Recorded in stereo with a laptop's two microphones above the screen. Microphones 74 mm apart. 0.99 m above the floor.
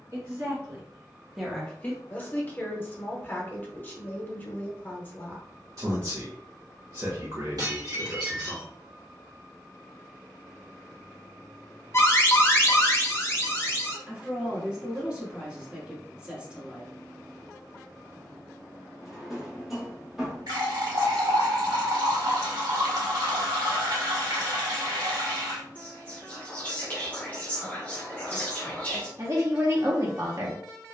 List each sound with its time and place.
0.1 s a woman speaking: 40° right (ahead or behind), 1.2 m; by 2.0 s 30° left (ahead or behind), 0.6 m
2.1 s a woman speaking: 25° left (ahead or behind), 0.7 m
5.8 s a man speaking: 60° right (ahead or behind), 0.9 m
7.6 s dishes clattering: 60° right (ahead or behind), 0.8 m
11.9 s an alarm: 30° left (ahead or behind), 0.6 m
14.1 s a woman speaking: 15° right (ahead or behind), 0.8 m
19.0 s a drawer: 5° right (ahead or behind), 0.8 m
20.5 s a running tap: 80° right, 1.3 m
25.8 s whispering: 20° left (ahead or behind), 1.0 m
29.2 s a woman speaking: 45° right (ahead or behind), 0.7 m